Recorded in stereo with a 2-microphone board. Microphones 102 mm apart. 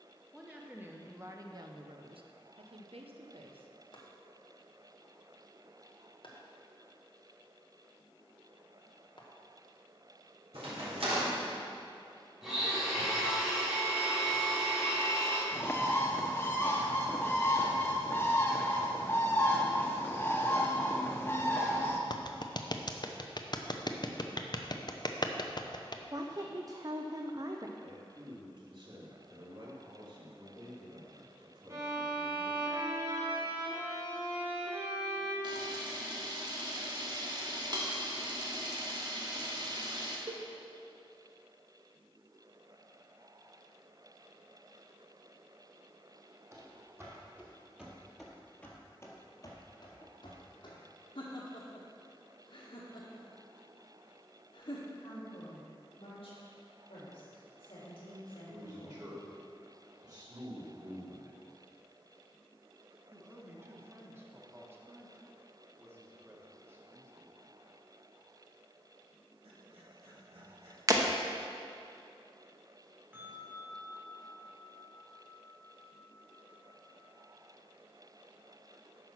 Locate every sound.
0.3 s a woman speaking: 10° right (ahead or behind), 1.3 m; by 3.7 s 65° right (ahead or behind), 1.3 m
3.9 s chopping: 55° left (ahead or behind), 1.3 m
10.5 s a crack: 85° right, 3.5 m
12.4 s a blender: 5° right (ahead or behind), 3.5 m
15.5 s a bird: 25° left (ahead or behind), 0.9 m
22.1 s a clap: 45° left (ahead or behind), 0.6 m
26.1 s a woman speaking: 40° right (ahead or behind), 0.6 m
27.8 s a man speaking: 50° right (ahead or behind), 2.5 m
31.7 s a violin: 30° right (ahead or behind), 1.8 m
35.4 s a camera shutter: 45° right (ahead or behind), 1.4 m
40.3 s a cowbell: 50° right (ahead or behind), 0.7 m
46.5 s running footsteps: 30° right (ahead or behind), 2.5 m; by 50.8 s 50° left (ahead or behind), 2.5 m
51.1 s laughter: 60° left (ahead or behind), 1.1 m
55.0 s a woman speaking: 60° left (ahead or behind), 3.5 m
58.5 s a man speaking: 40° right (ahead or behind), 3.5 m
63.1 s a man speaking: 25° right (ahead or behind), 1.5 m
69.4 s breathing: 80° right, 2.5 m
70.9 s breaking glass: 35° right (ahead or behind), 0.9 m
73.1 s a bell: 20° right (ahead or behind), 1.9 m